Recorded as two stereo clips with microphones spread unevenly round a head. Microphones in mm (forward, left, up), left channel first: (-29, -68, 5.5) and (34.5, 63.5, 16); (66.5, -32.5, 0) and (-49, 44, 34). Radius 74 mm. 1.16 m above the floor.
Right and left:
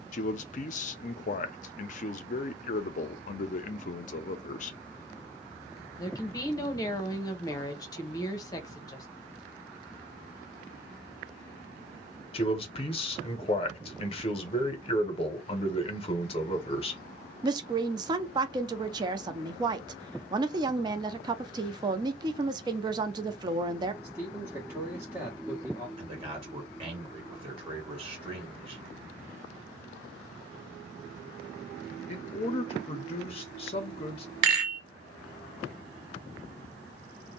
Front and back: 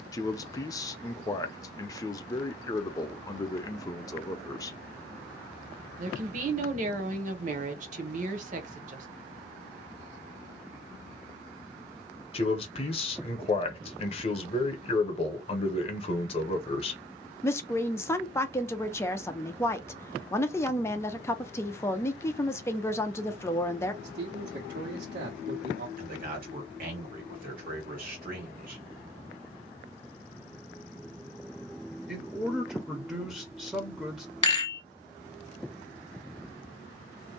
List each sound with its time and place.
0.1 s a man speaking: 90° right, 0.5 m
6.0 s a woman speaking: 175° right, 0.8 m
12.3 s a man speaking: 70° right, 0.8 m
17.4 s a woman speaking: 10° left, 0.5 m
24.0 s a man speaking: 140° left, 1.1 m
26.0 s a man speaking: 120° left, 1.5 m
32.1 s a man speaking: 115° right, 0.6 m
34.4 s a rattle: 25° left, 1.4 m